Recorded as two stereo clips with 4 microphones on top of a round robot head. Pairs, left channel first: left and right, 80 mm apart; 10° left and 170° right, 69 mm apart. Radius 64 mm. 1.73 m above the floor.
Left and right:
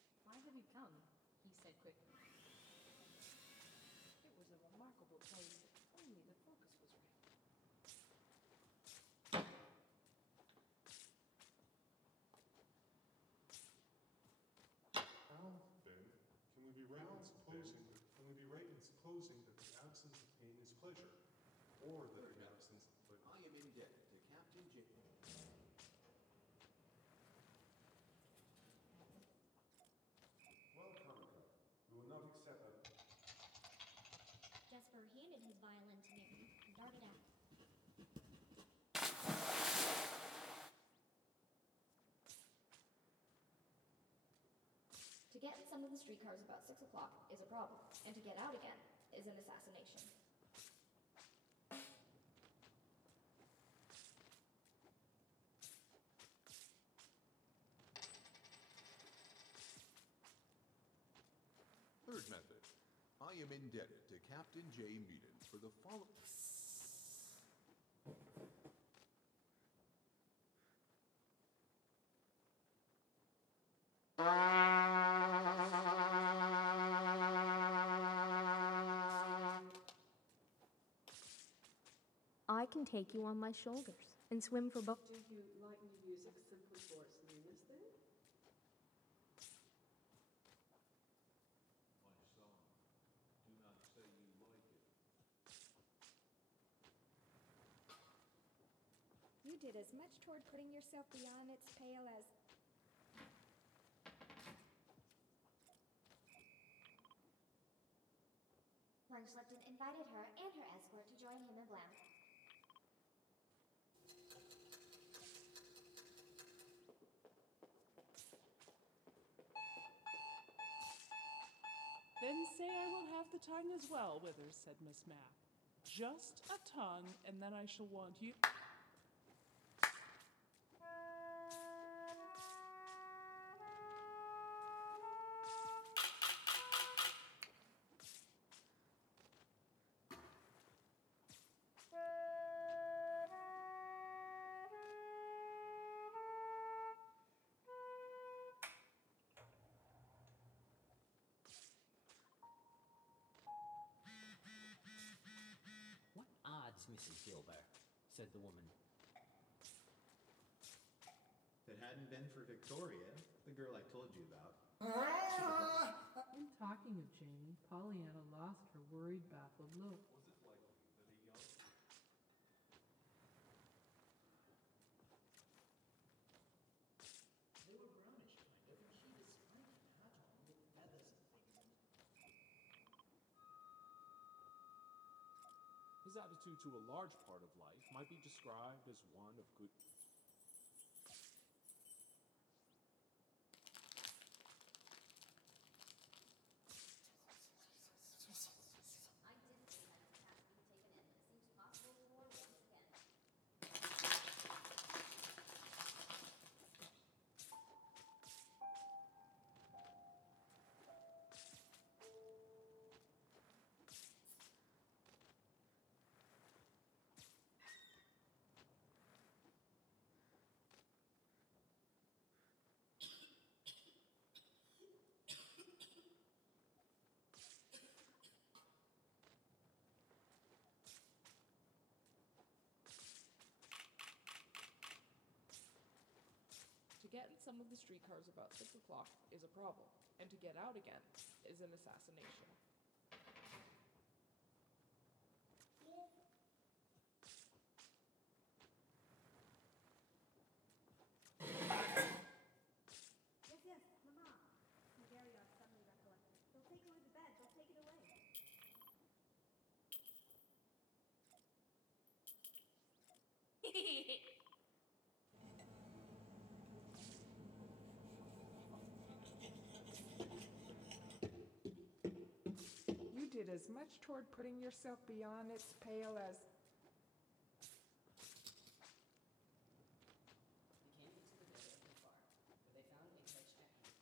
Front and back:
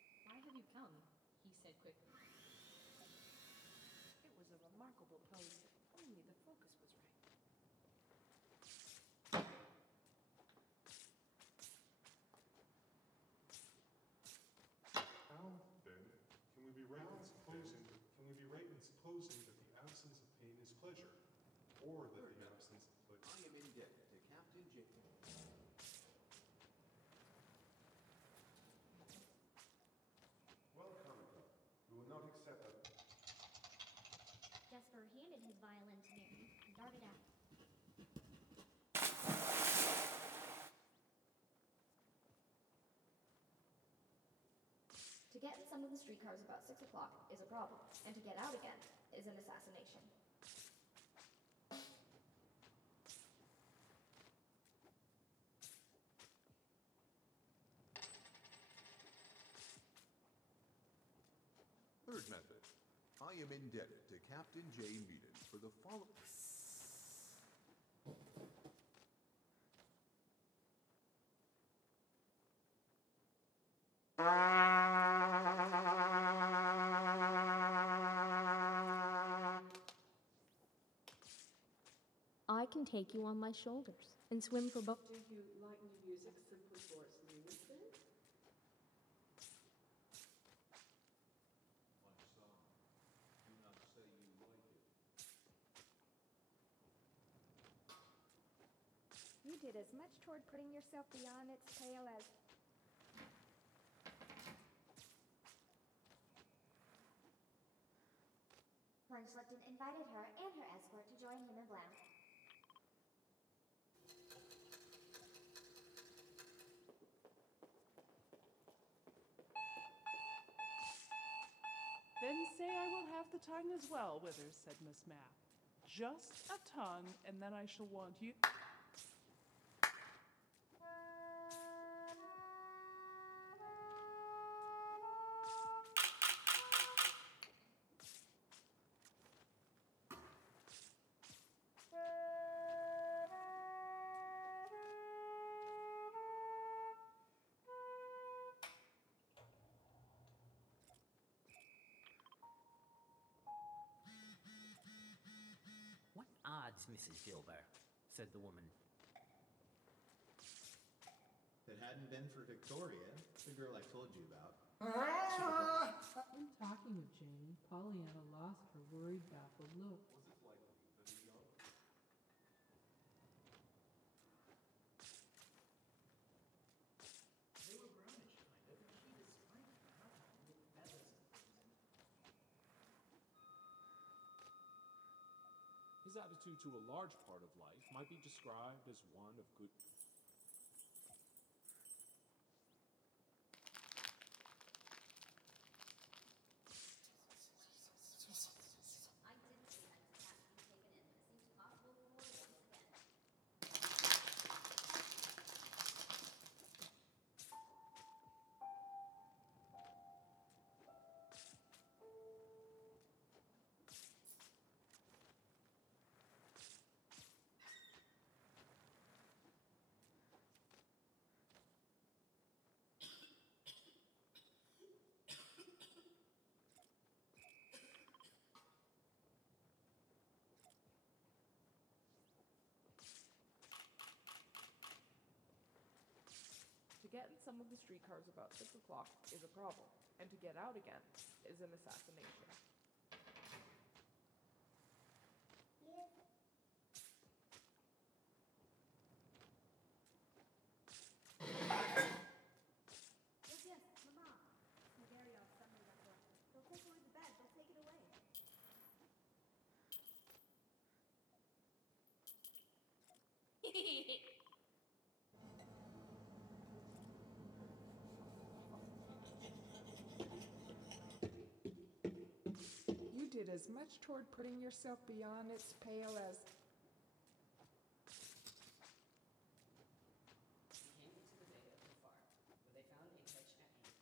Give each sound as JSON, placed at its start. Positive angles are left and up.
{"t": 0.2, "sound": "a woman speaking", "azimuth_deg": -150, "distance_m": 3.0}
{"t": 2.1, "sound": "sawing", "azimuth_deg": 160, "distance_m": 6.5}
{"t": 4.2, "sound": "a woman speaking", "azimuth_deg": 130, "distance_m": 2.0}
{"t": 9.3, "sound": "a door slam", "azimuth_deg": -115, "distance_m": 1.1}
{"t": 15.3, "sound": "a man speaking", "azimuth_deg": -80, "distance_m": 3.0}
{"t": 17.0, "sound": "a man speaking", "azimuth_deg": -145, "distance_m": 7.0}
{"t": 22.2, "sound": "a man speaking", "azimuth_deg": -130, "distance_m": 3.5}
{"t": 24.9, "sound": "a cupboard door", "azimuth_deg": 175, "distance_m": 7.5}
{"t": 30.7, "sound": "a man speaking", "azimuth_deg": -130, "distance_m": 8.5}
{"t": 32.8, "sound": "typing on a keyboard", "azimuth_deg": 175, "distance_m": 3.5}
{"t": 34.7, "sound": "a woman speaking", "azimuth_deg": -90, "distance_m": 2.0}
{"t": 36.2, "sound": "writing", "azimuth_deg": -130, "distance_m": 1.9}
{"t": 38.9, "sound": "a splash", "azimuth_deg": -175, "distance_m": 0.7}
{"t": 45.3, "sound": "a woman speaking", "azimuth_deg": -120, "distance_m": 3.0}
{"t": 51.7, "sound": "a snare drum", "azimuth_deg": 30, "distance_m": 0.9}
{"t": 58.0, "sound": "a dropped coin", "azimuth_deg": 60, "distance_m": 2.0}
{"t": 62.1, "sound": "a man speaking", "azimuth_deg": 50, "distance_m": 1.0}
{"t": 66.2, "sound": "a hiss", "azimuth_deg": -80, "distance_m": 2.5}
{"t": 68.0, "sound": "crumpling", "azimuth_deg": -160, "distance_m": 1.2}
{"t": 74.2, "sound": "a trumpet", "azimuth_deg": 60, "distance_m": 1.1}
{"t": 79.7, "sound": "a crack", "azimuth_deg": 95, "distance_m": 1.4}
{"t": 82.5, "sound": "a woman speaking", "azimuth_deg": 35, "distance_m": 0.6}
{"t": 85.0, "sound": "a woman speaking", "azimuth_deg": -140, "distance_m": 4.5}
{"t": 92.0, "sound": "a man speaking", "azimuth_deg": 165, "distance_m": 5.0}
{"t": 97.9, "sound": "a snare drum", "azimuth_deg": 170, "distance_m": 5.5}
{"t": 99.4, "sound": "a woman speaking", "azimuth_deg": -85, "distance_m": 0.8}
{"t": 103.1, "sound": "a cupboard door", "azimuth_deg": 175, "distance_m": 1.4}
{"t": 109.1, "sound": "a woman speaking", "azimuth_deg": -110, "distance_m": 2.5}
{"t": 113.9, "sound": "ticking", "azimuth_deg": -125, "distance_m": 7.0}
{"t": 116.9, "sound": "running footsteps", "azimuth_deg": 175, "distance_m": 7.0}
{"t": 119.5, "sound": "an alarm clock", "azimuth_deg": 70, "distance_m": 1.4}
{"t": 122.2, "sound": "a woman speaking", "azimuth_deg": -85, "distance_m": 0.6}
{"t": 128.4, "sound": "a clap", "azimuth_deg": 40, "distance_m": 0.8}
{"t": 130.8, "sound": "a flute", "azimuth_deg": 30, "distance_m": 3.0}
{"t": 136.0, "sound": "a camera shutter", "azimuth_deg": 145, "distance_m": 1.1}
{"t": 137.4, "sound": "a finger snap", "azimuth_deg": -35, "distance_m": 0.6}
{"t": 140.1, "sound": "a thud", "azimuth_deg": 140, "distance_m": 6.5}
{"t": 141.9, "sound": "a flute", "azimuth_deg": 35, "distance_m": 1.0}
{"t": 148.6, "sound": "a sliding door", "azimuth_deg": -25, "distance_m": 0.7}
{"t": 152.4, "sound": "a piano", "azimuth_deg": -150, "distance_m": 1.2}
{"t": 154.0, "sound": "a phone buzzing", "azimuth_deg": 15, "distance_m": 0.9}
{"t": 156.2, "sound": "a man speaking", "azimuth_deg": 130, "distance_m": 1.0}
{"t": 159.2, "sound": "a pop", "azimuth_deg": 160, "distance_m": 5.5}
{"t": 161.7, "sound": "a man speaking", "azimuth_deg": 175, "distance_m": 2.0}
{"t": 164.8, "sound": "crying", "azimuth_deg": -75, "distance_m": 1.6}
{"t": 166.3, "sound": "a woman speaking", "azimuth_deg": -25, "distance_m": 1.2}
{"t": 170.1, "sound": "a man speaking", "azimuth_deg": 165, "distance_m": 9.5}
{"t": 171.6, "sound": "a squeak", "azimuth_deg": -75, "distance_m": 3.0}
{"t": 177.6, "sound": "a man speaking", "azimuth_deg": -95, "distance_m": 7.5}
{"t": 183.3, "sound": "a flute", "azimuth_deg": -160, "distance_m": 9.5}
{"t": 186.1, "sound": "a man speaking", "azimuth_deg": -140, "distance_m": 0.9}
{"t": 189.8, "sound": "keys jangling", "azimuth_deg": 145, "distance_m": 8.0}
{"t": 193.5, "sound": "crumpling", "azimuth_deg": 85, "distance_m": 0.6}
{"t": 197.0, "sound": "whispering", "azimuth_deg": 175, "distance_m": 2.5}
{"t": 199.2, "sound": "a woman speaking", "azimuth_deg": -145, "distance_m": 10.0}
{"t": 203.6, "sound": "crumpling", "azimuth_deg": 160, "distance_m": 1.2}
{"t": 207.5, "sound": "a piano", "azimuth_deg": -90, "distance_m": 3.5}
{"t": 214.2, "sound": "keys jangling", "azimuth_deg": 165, "distance_m": 9.0}
{"t": 217.6, "sound": "a squeak", "azimuth_deg": -165, "distance_m": 4.0}
{"t": 223.0, "sound": "a cough", "azimuth_deg": -95, "distance_m": 6.0}
{"t": 228.6, "sound": "a snare drum", "azimuth_deg": -80, "distance_m": 3.5}
{"t": 233.7, "sound": "a camera shutter", "azimuth_deg": -10, "distance_m": 0.6}
{"t": 237.0, "sound": "a woman speaking", "azimuth_deg": -100, "distance_m": 0.9}
{"t": 242.2, "sound": "a cupboard door", "azimuth_deg": 175, "distance_m": 5.5}
{"t": 245.8, "sound": "a child speaking", "azimuth_deg": -95, "distance_m": 4.0}
{"t": 251.4, "sound": "dishes clattering", "azimuth_deg": -55, "distance_m": 0.7}
{"t": 253.5, "sound": "a woman speaking", "azimuth_deg": 155, "distance_m": 2.5}
{"t": 258.3, "sound": "a clink", "azimuth_deg": 25, "distance_m": 1.3}
{"t": 263.6, "sound": "a giggle", "azimuth_deg": 30, "distance_m": 1.0}
{"t": 265.3, "sound": "cutlery clinking", "azimuth_deg": -115, "distance_m": 1.3}
{"t": 270.2, "sound": "running footsteps", "azimuth_deg": -140, "distance_m": 3.0}
{"t": 273.1, "sound": "a woman speaking", "azimuth_deg": -175, "distance_m": 1.0}
{"t": 278.2, "sound": "scissors", "azimuth_deg": -110, "distance_m": 3.0}
{"t": 280.8, "sound": "a man speaking", "azimuth_deg": -135, "distance_m": 9.5}